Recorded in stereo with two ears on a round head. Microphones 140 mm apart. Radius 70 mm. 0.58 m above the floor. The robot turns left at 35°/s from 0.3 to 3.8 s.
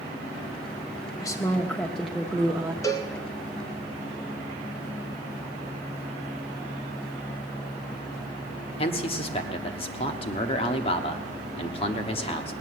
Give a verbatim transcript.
A smile crept into her blue eye. Hence he suspected that his plot to murder Ali Baba and plunder his house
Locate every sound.
1.2 s a woman speaking: 35° left, 0.7 m; by 2.7 s 20° right, 0.7 m
2.8 s a cowbell: 20° left (ahead or behind), 1.1 m; by 3.1 s 30° left (ahead or behind), 1.1 m
8.8 s a man speaking: 35° left (ahead or behind), 1.1 m